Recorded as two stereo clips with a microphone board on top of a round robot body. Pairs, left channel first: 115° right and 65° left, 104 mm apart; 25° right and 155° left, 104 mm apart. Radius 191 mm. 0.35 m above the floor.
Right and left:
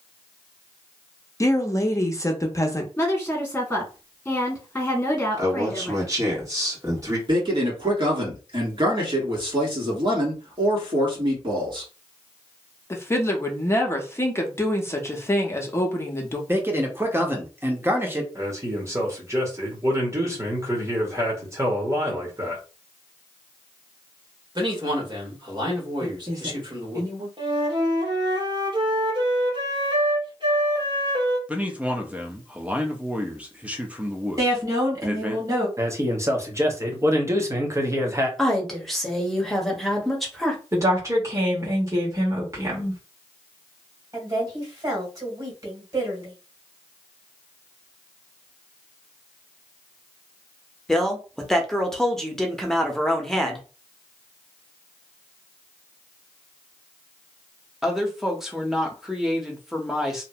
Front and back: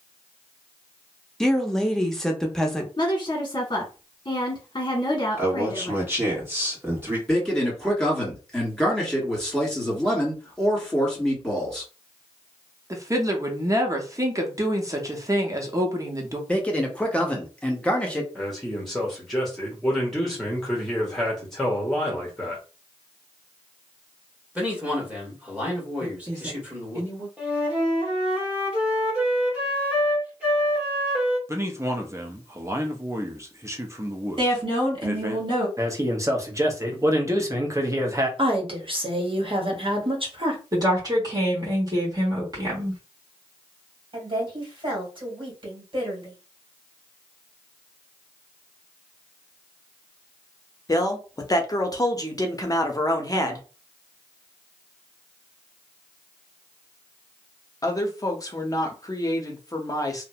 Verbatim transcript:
Dear lady, said the peasant. Mother shut herself up, and I have no doubt... I'll watch my chance, and three... Bake it in a quick oven, and garnish it with slices of lemon or force meatballs. The fiddler would never think of doing such a thing as opening the door. Bake it in a quick oven, and garnish it... As he himself suggested, what inducement could he have had to tell a lie like that? Beneath one of them, a line of warriors Is issued from the wall. Beneath one of them, a line of warriors issued from the wood. They have known and they will know. As he himself suggested, what inducement could he have had? I dare say you haven't had much practice. The doctor came and gave him opium. And then he fell to weeping bitterly. Bill, what that girl told you didn't come out of her own head. Other folks were not created for mice.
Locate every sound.
1.4 s a woman speaking: 105° right, 0.9 m
3.0 s a woman speaking: 45° right, 1.4 m
5.4 s a man speaking: 100° left, 1.7 m
7.3 s a man speaking: 60° left, 2.0 m
12.9 s a woman speaking: 165° right, 1.0 m
16.5 s a man speaking: 40° left, 1.0 m
18.4 s a man speaking: 60° left, 1.3 m
24.6 s a man speaking: 85° left, 1.7 m
26.0 s a woman speaking: 110° left, 1.4 m
27.4 s a flute: 85° left, 1.5 m
31.5 s a man speaking: 130° left, 0.8 m
34.4 s a woman speaking: 120° left, 2.0 m
35.8 s a man speaking: 115° left, 1.0 m
38.4 s a woman speaking: 160° left, 1.2 m
40.7 s a woman speaking: 120° left, 1.7 m
44.1 s a woman speaking: 120° left, 1.9 m
50.9 s a man speaking: 30° right, 0.9 m
57.8 s a woman speaking: 15° right, 0.9 m